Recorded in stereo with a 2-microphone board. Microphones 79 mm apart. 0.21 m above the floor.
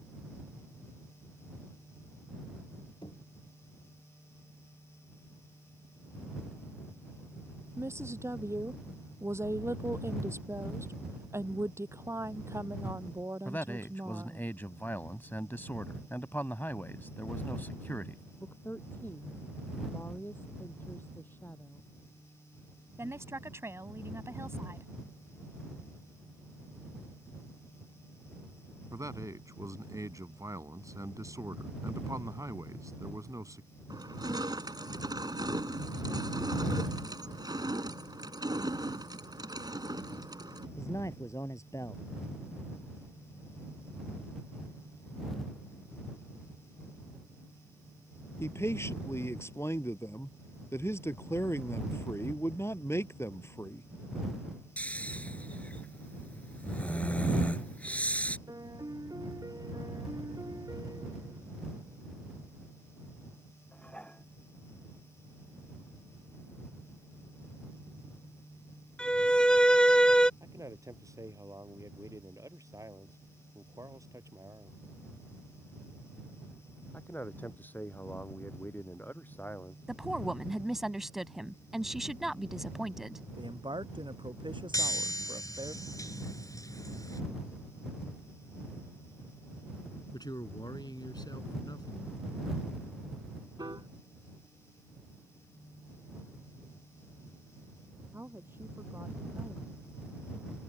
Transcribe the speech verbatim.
Missus W was a little indisposed and would decline coming on board until tomorrow. For that age was an age of violence and disorder, and upon the highways there was no security. Book thirteen. Marius enters the shadow. Then they struck a trail leading up a hillside. For that age was an age of violence and disorder, and upon the highways there was no security. His knife was on his belt. He patiently explained to them that his declaring them free would not make them free. I cannot attempt to say how long we had waited in utter silence when Quarles touched my arm. I cannot attempt to say how long we had waited in utter silence. The poor woman had misunderstood him, and she should not be disappointed. They embarked in a propitious hour for a fair... But you were worrying yourself for nothing. How had she forgotten Helen?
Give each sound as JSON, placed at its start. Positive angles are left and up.
{"t": 3.0, "sound": "knocking", "side_deg": 75}
{"t": 7.8, "sound": "a woman speaking", "side_deg": -35}
{"t": 13.4, "sound": "a man speaking", "side_deg": 25}
{"t": 18.4, "sound": "a woman speaking", "side_deg": 25}
{"t": 23.0, "sound": "a woman speaking", "side_deg": -35}
{"t": 28.9, "sound": "a man speaking", "side_deg": -45}
{"t": 33.9, "sound": "crushing", "side_deg": -55}
{"t": 40.8, "sound": "a man speaking", "side_deg": 40}
{"t": 48.4, "sound": "a man speaking", "side_deg": 35}
{"t": 54.8, "sound": "snoring", "side_deg": 15}
{"t": 58.5, "sound": "a piano", "side_deg": -50}
{"t": 63.7, "sound": "dishes clattering", "side_deg": 15}
{"t": 69.0, "sound": "a violin", "side_deg": 10}
{"t": 70.4, "sound": "a man speaking", "side_deg": -40}
{"t": 76.9, "sound": "a man speaking", "side_deg": 25}
{"t": 79.9, "sound": "a woman speaking", "side_deg": -5}
{"t": 83.4, "sound": "a man speaking", "side_deg": -80}
{"t": 84.7, "sound": "a chime", "side_deg": 45}
{"t": 90.1, "sound": "a man speaking", "side_deg": 60}
{"t": 93.6, "sound": "a piano", "side_deg": -60}
{"t": 98.1, "sound": "a woman speaking", "side_deg": -30}